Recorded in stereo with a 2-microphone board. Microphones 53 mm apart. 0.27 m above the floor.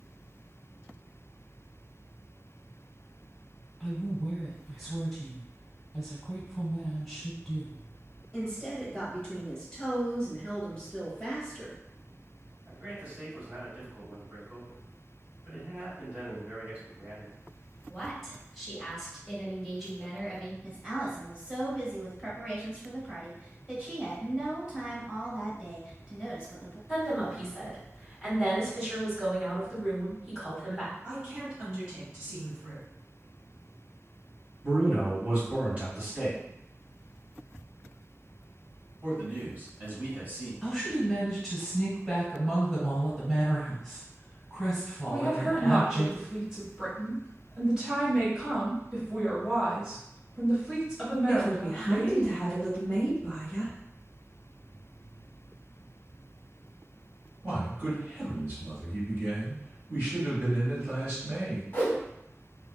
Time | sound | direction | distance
3.8 | a woman speaking | centre (ahead or behind) | 1.1 m
8.3 | a woman speaking | 20° left (ahead or behind) | 1.0 m
12.7 | a man speaking | 25° right (ahead or behind) | 1.5 m
17.9 | a woman speaking | 5° left (ahead or behind) | 0.9 m
20.6 | a woman speaking | 15° right (ahead or behind) | 1.1 m
26.9 | a woman speaking | centre (ahead or behind) | 1.5 m
31.0 | a woman speaking | 15° right (ahead or behind) | 1.5 m
34.6 | a man speaking | 35° right (ahead or behind) | 1.8 m
39.0 | a man speaking | 40° right (ahead or behind) | 1.3 m
40.6 | a woman speaking | 5° left (ahead or behind) | 1.2 m
45.1 | a woman speaking | 15° right (ahead or behind) | 1.2 m
51.3 | a woman speaking | 25° left (ahead or behind) | 0.9 m
57.4 | a man speaking | 40° right (ahead or behind) | 1.9 m
61.7 | a whoosh | 35° left (ahead or behind) | 1.0 m